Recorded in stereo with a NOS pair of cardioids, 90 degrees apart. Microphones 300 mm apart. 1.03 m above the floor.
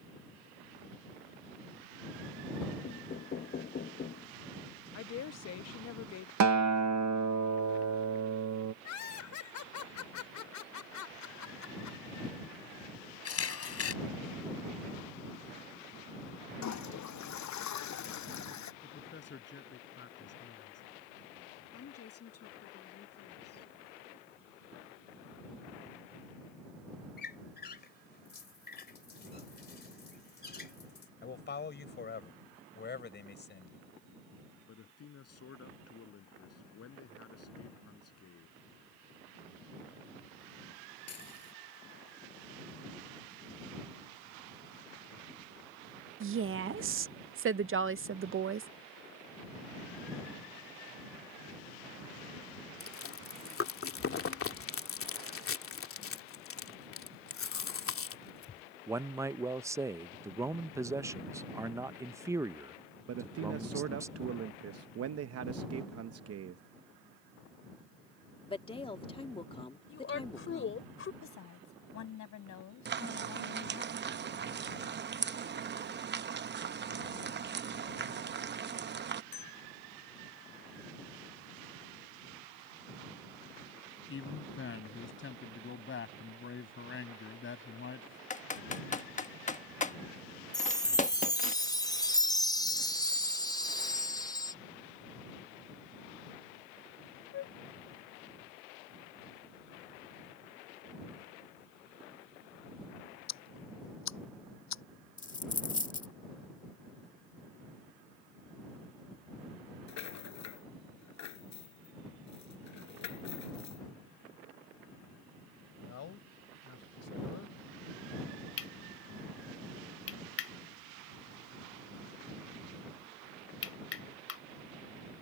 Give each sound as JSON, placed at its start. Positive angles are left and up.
{"t": 2.8, "sound": "knocking", "azimuth_deg": 35}
{"t": 4.9, "sound": "a woman speaking", "azimuth_deg": 60}
{"t": 6.4, "sound": "a guitar", "azimuth_deg": -65}
{"t": 8.8, "sound": "laughter", "azimuth_deg": 70}
{"t": 13.2, "sound": "a camera shutter", "azimuth_deg": 50}
{"t": 16.6, "sound": "a toilet flushing", "azimuth_deg": 65}
{"t": 18.8, "sound": "a man speaking", "azimuth_deg": 40}
{"t": 21.7, "sound": "a woman speaking", "azimuth_deg": 50}
{"t": 27.2, "sound": "a squeak", "azimuth_deg": 35}
{"t": 31.2, "sound": "a man speaking", "azimuth_deg": 35}
{"t": 34.7, "sound": "a man speaking", "azimuth_deg": 50}
{"t": 41.1, "sound": "dishes clattering", "azimuth_deg": 55}
{"t": 46.2, "sound": "a woman speaking", "azimuth_deg": -45}
{"t": 52.8, "sound": "chewing", "azimuth_deg": 45}
{"t": 58.9, "sound": "a man speaking", "azimuth_deg": -10}
{"t": 63.1, "sound": "a man speaking", "azimuth_deg": -55}
{"t": 68.5, "sound": "a woman speaking", "azimuth_deg": 20}
{"t": 69.9, "sound": "a woman speaking", "azimuth_deg": 45}
{"t": 71.2, "sound": "a woman speaking", "azimuth_deg": 70}
{"t": 72.8, "sound": "frying", "azimuth_deg": -35}
{"t": 79.3, "sound": "a bell", "azimuth_deg": 65}
{"t": 84.1, "sound": "a man speaking", "azimuth_deg": 40}
{"t": 88.3, "sound": "typing on a keyboard", "azimuth_deg": 25}
{"t": 90.5, "sound": "a chime", "azimuth_deg": 10}
{"t": 97.3, "sound": "a flute", "azimuth_deg": 45}
{"t": 103.3, "sound": "ticking", "azimuth_deg": 60}
{"t": 105.2, "sound": "a dropped coin", "azimuth_deg": 25}
{"t": 109.9, "sound": "a rattle", "azimuth_deg": 65}
{"t": 115.8, "sound": "a man speaking", "azimuth_deg": 60}
{"t": 118.6, "sound": "cutlery clinking", "azimuth_deg": 50}